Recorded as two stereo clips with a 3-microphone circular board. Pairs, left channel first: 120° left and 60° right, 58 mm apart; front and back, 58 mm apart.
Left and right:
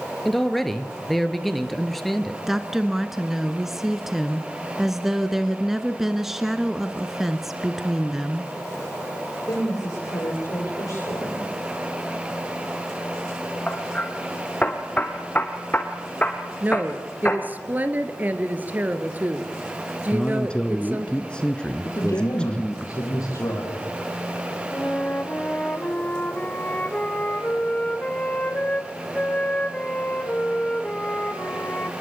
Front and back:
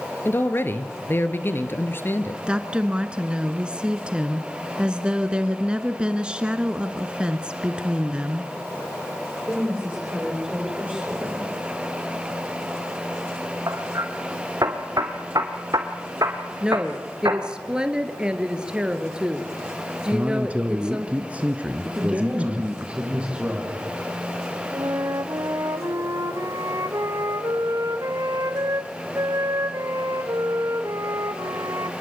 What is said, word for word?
And already they are beginning to understand it. Doctor Martineau received him as though there had never been a shadow of offense between them. Then Missus Curry told her story. No, it is splendid and it is terrible too. Do you Not know until the eighteenth century was it Missus Rowe.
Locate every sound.
0.2 s a man speaking: 30° left, 1.6 m
2.5 s a woman speaking: 135° right, 1.1 m
9.4 s a woman speaking: 110° left, 7.5 m
13.7 s hammering: 175° right, 2.5 m
16.6 s a woman speaking: 110° right, 1.9 m
20.1 s a man speaking: 165° left, 1.3 m
21.9 s a man speaking: 110° left, 4 m
24.7 s a flute: 175° right, 2 m